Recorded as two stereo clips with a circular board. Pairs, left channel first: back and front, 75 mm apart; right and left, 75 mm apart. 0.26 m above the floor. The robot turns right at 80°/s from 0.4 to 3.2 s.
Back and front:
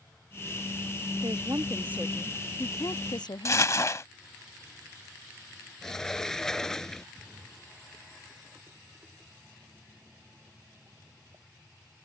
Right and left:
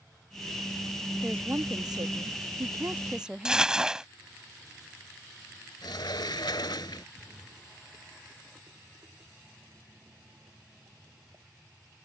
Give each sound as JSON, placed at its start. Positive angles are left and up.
{"t": 1.2, "sound": "a woman speaking", "azimuth_deg": 10}
{"t": 3.5, "sound": "crumpling", "azimuth_deg": 165}
{"t": 5.8, "sound": "a sliding door", "azimuth_deg": -95}
{"t": 7.2, "sound": "a splash", "azimuth_deg": 50}